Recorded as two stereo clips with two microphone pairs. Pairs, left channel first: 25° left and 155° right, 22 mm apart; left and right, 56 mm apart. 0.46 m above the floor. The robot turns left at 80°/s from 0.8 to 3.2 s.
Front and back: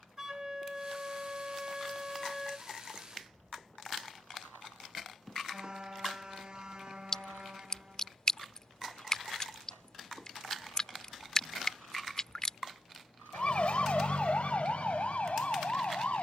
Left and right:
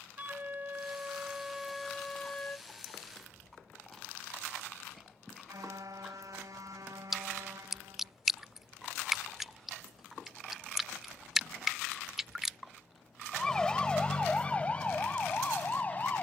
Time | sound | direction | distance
0.2 | a flute | 105° right | ?
5.5 | a car horn | 95° right | ?
7.1 | a splash | 10° right | ?
13.3 | a siren | 10° left | ?